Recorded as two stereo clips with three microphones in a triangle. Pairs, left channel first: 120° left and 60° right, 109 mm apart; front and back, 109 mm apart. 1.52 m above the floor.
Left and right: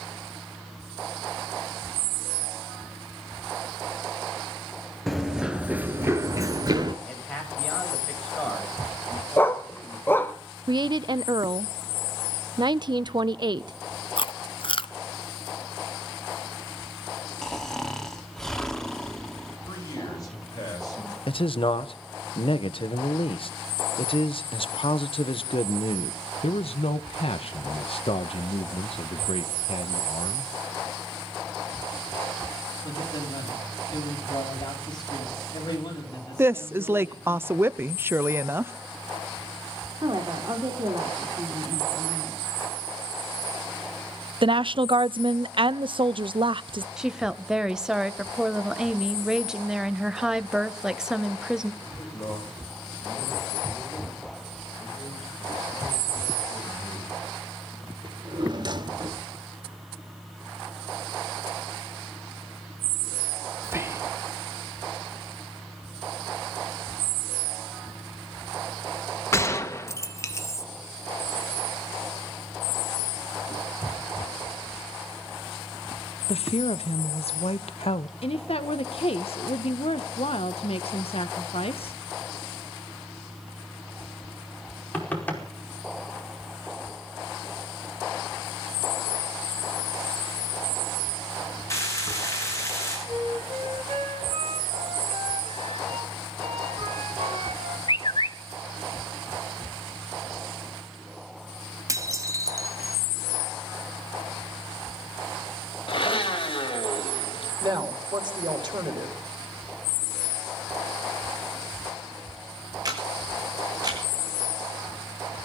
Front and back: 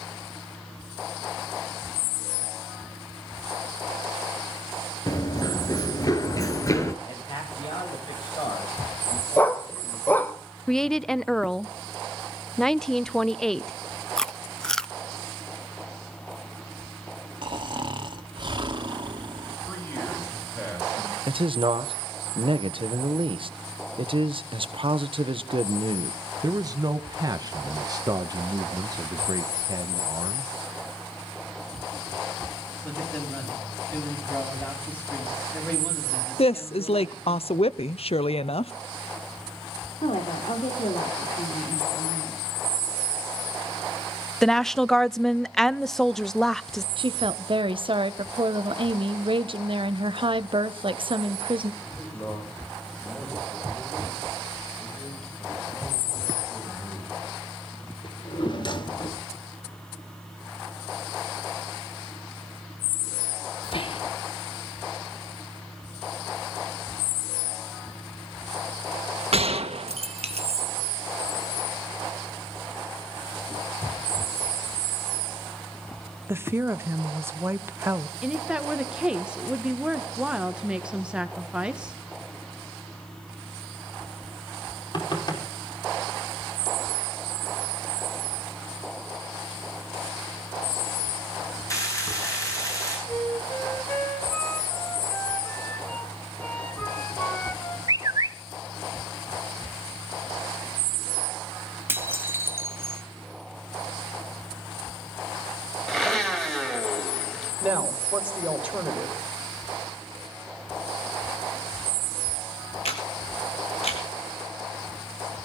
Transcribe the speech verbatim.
Created an Earl, nineteen twenty-eight. It is not negative in the least. It is as positive as good news. There was no passion in the stodgy movements of the great Caddy arm. This is Lake Ossawippi, surely enough. The National Guardsmen and the soldiers laughed as she felt very sorry for poor little Amy, raging there in her high berth like some in prison. The fear of him was wiped out. And if that were the case, it would be worthwhile to make some sacrifice. Now, what's the alternative?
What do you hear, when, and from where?
5.1 s running footsteps: 30° left, 2.0 m; by 6.9 s 45° right, 2 m
7.0 s a man speaking: 40° left, 8.5 m
9.4 s a dog barking: 60° left, 1.5 m
10.7 s a woman speaking: 85° right, 0.6 m
14.2 s chewing: 85° left, 0.6 m
17.4 s snoring: 155° right, 1.5 m
19.7 s a man speaking: 65° left, 8.5 m
21.3 s a man speaking: 150° left, 1.1 m
26.4 s a man speaking: 130° left, 1.0 m
32.8 s a man speaking: 70° left, 8.5 m
36.4 s a woman speaking: 5° left, 0.6 m
40.0 s a woman speaking: 15° right, 3.5 m
44.4 s a woman speaking: 85° right, 0.6 m
47.0 s a woman speaking: 145° right, 1.1 m
51.8 s a man speaking: 65° left, 8 m
58.0 s a drawer: 30° right, 1.8 m
63.6 s whispering: straight ahead, 0.7 m
69.3 s a gunshot: straight behind, 1.5 m
76.3 s a woman speaking: 115° left, 0.8 m
78.2 s a woman speaking: 100° left, 1.2 m
84.9 s knocking: 45° left, 5 m
91.7 s frying: 60° left, 9.5 m
93.1 s a flute: 75° right, 5 m
97.9 s a bird: 135° left, 0.9 m
101.9 s dishes clattering: 115° right, 1.4 m
105.9 s a blender: 85° left, 4 m
107.6 s a woman speaking: 100° right, 4 m
112.8 s a camera shutter: 10° right, 7 m